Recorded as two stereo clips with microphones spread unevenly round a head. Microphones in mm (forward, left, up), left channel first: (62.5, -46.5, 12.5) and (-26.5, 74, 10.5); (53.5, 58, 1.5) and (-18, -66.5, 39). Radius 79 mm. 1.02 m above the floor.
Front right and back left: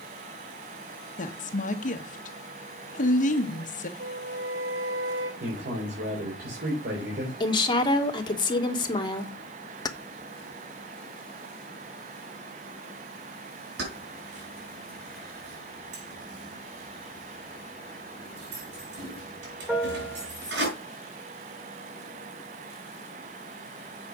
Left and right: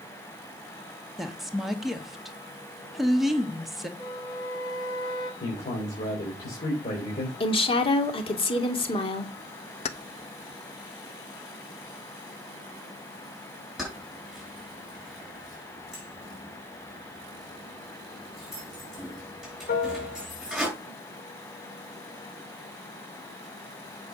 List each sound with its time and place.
1.2 s a woman speaking: 25° right, 1.4 m
4.0 s a flute: 135° left, 5.5 m
5.4 s a man speaking: 105° left, 4 m
7.4 s a woman speaking: 10° left, 1.9 m
9.8 s keys jangling: 10° left, 0.7 m
13.8 s keys jangling: 150° left, 5 m
19.7 s a piano: 45° left, 3 m